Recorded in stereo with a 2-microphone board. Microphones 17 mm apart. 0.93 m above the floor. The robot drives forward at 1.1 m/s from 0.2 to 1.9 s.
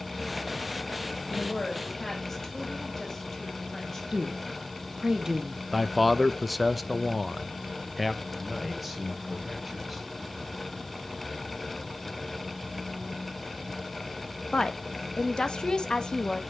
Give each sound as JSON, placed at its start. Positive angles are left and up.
{"t": 1.3, "sound": "a woman speaking", "side_deg": 25, "distance_m": 4.5}
{"t": 4.1, "sound": "a woman speaking", "side_deg": -35, "distance_m": 1.4}
{"t": 5.7, "sound": "a man speaking", "side_deg": -5, "distance_m": 0.5}
{"t": 8.3, "sound": "a man speaking", "side_deg": 0, "distance_m": 4.0}
{"t": 14.5, "sound": "a woman speaking", "side_deg": 50, "distance_m": 1.1}